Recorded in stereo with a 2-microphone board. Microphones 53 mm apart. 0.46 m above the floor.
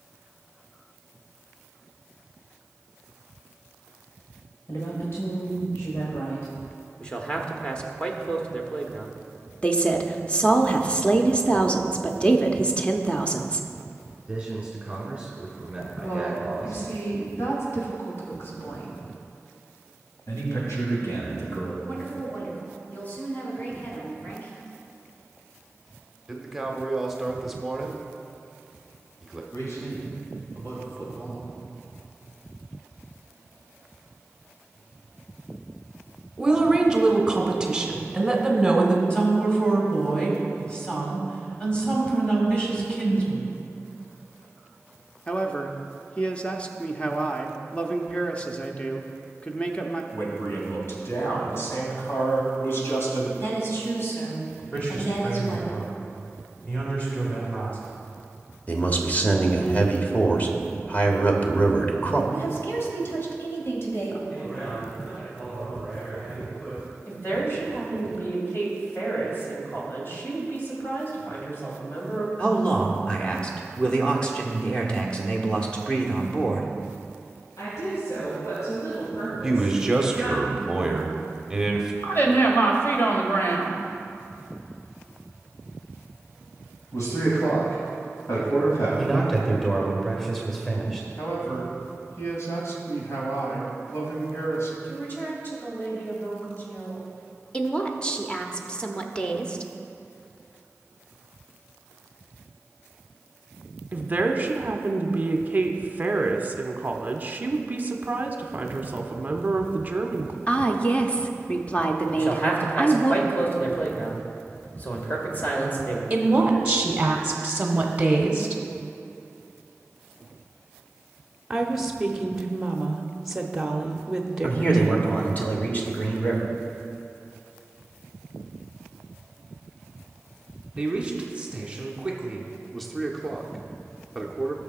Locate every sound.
4.7 s a woman speaking: 60° left (ahead or behind), 1.6 m
7.0 s a man speaking: 20° left (ahead or behind), 1.1 m
9.6 s a woman speaking: 25° left (ahead or behind), 0.8 m
14.3 s a man speaking: 15° right (ahead or behind), 1.9 m
16.0 s a woman speaking: 55° left (ahead or behind), 3.5 m
20.3 s a man speaking: 60° left (ahead or behind), 3.5 m
21.8 s a woman speaking: 35° left (ahead or behind), 4 m
26.3 s a man speaking: 5° right (ahead or behind), 1.1 m
29.5 s a man speaking: 65° left (ahead or behind), 2.5 m
36.4 s a woman speaking: 10° right (ahead or behind), 1.6 m
39.1 s a woman speaking: 20° left (ahead or behind), 2.5 m
45.3 s a man speaking: 25° left (ahead or behind), 0.7 m
50.1 s a man speaking: 50° left (ahead or behind), 3 m
53.4 s a woman speaking: 55° left (ahead or behind), 3 m
54.7 s a man speaking: 30° left (ahead or behind), 2 m
58.7 s a man speaking: 35° left (ahead or behind), 1.2 m
62.3 s a woman speaking: 50° left (ahead or behind), 2.5 m
64.3 s a man speaking: 20° left (ahead or behind), 4 m
67.1 s a woman speaking: 45° left (ahead or behind), 3 m
72.4 s a man speaking: 20° left (ahead or behind), 1.4 m
77.6 s a woman speaking: 75° left (ahead or behind), 4 m
79.4 s a man speaking: 10° right (ahead or behind), 1.1 m
82.0 s a woman speaking: 45° left (ahead or behind), 1.8 m
86.9 s a man speaking: 70° left (ahead or behind), 2.5 m
89.0 s a man speaking: 10° left (ahead or behind), 2.0 m
91.2 s a man speaking: 65° left (ahead or behind), 2.5 m
94.8 s a woman speaking: 35° left (ahead or behind), 3 m
97.5 s a woman speaking: 20° left (ahead or behind), 0.9 m
103.9 s a woman speaking: 35° right (ahead or behind), 0.8 m
110.5 s a woman speaking: 25° left (ahead or behind), 0.8 m
112.2 s a man speaking: 35° left (ahead or behind), 1.8 m
116.1 s a woman speaking: 20° right (ahead or behind), 0.9 m
121.5 s a woman speaking: 5° right (ahead or behind), 0.9 m
124.4 s a man speaking: 35° left (ahead or behind), 1.7 m
130.8 s a man speaking: 20° right (ahead or behind), 1.3 m
132.7 s a man speaking: 5° left (ahead or behind), 0.8 m